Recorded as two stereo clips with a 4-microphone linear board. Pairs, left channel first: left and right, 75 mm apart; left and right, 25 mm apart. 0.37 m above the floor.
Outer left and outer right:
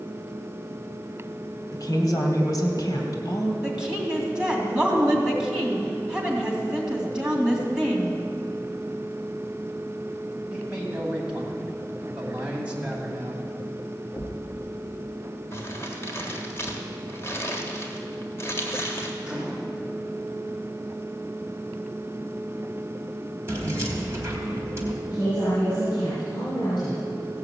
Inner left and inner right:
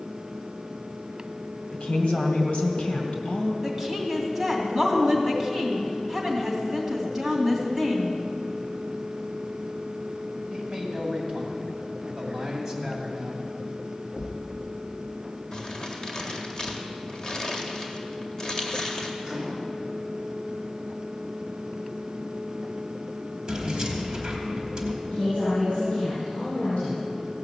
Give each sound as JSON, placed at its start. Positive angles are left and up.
{"t": 1.7, "sound": "a woman speaking", "side_deg": 55, "distance_m": 2.5}
{"t": 3.6, "sound": "a woman speaking", "side_deg": -10, "distance_m": 2.5}
{"t": 10.5, "sound": "a man speaking", "side_deg": -15, "distance_m": 2.5}
{"t": 14.2, "sound": "a thud", "side_deg": 45, "distance_m": 2.0}
{"t": 15.5, "sound": "crumpling", "side_deg": 30, "distance_m": 1.6}
{"t": 19.2, "sound": "a microwave", "side_deg": -10, "distance_m": 4.0}
{"t": 23.5, "sound": "keys jangling", "side_deg": -35, "distance_m": 1.8}
{"t": 25.0, "sound": "a woman speaking", "side_deg": 55, "distance_m": 4.5}